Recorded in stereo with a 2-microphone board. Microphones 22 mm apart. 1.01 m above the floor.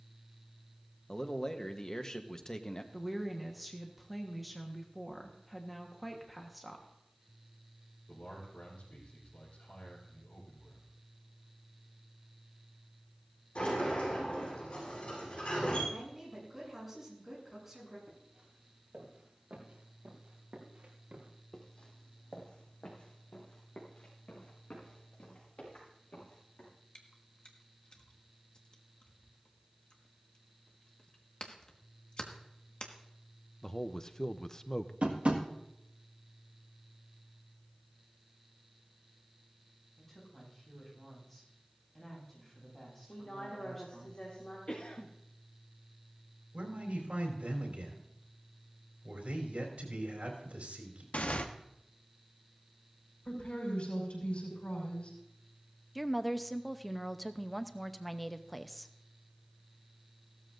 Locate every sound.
1.1 s a man speaking: 25° left (ahead or behind), 1.0 m
2.9 s a woman speaking: 5° left (ahead or behind), 1.2 m
8.1 s a man speaking: 80° left, 3.5 m
13.6 s a sliding door: 55° left (ahead or behind), 8 m
15.9 s a woman speaking: 5° right (ahead or behind), 7.5 m
18.1 s footsteps: 50° right (ahead or behind), 5 m; by 21.3 s 70° right (ahead or behind), 3 m
21.5 s footsteps: 40° left (ahead or behind), 1.4 m; by 26.7 s 60° left (ahead or behind), 7 m
26.9 s chewing: 45° left (ahead or behind), 1.4 m
33.6 s a man speaking: 20° left (ahead or behind), 0.5 m
35.0 s tapping: 60° right (ahead or behind), 1.6 m
40.0 s a woman speaking: 20° left (ahead or behind), 7.5 m
43.1 s a woman speaking: 55° left (ahead or behind), 2.5 m
44.7 s a cough: 55° left (ahead or behind), 1.5 m
46.5 s a man speaking: 80° right, 3.5 m
51.1 s tearing paper: 75° left (ahead or behind), 0.9 m
53.2 s a woman speaking: 55° left (ahead or behind), 5.5 m
56.0 s a woman speaking: centre (ahead or behind), 0.7 m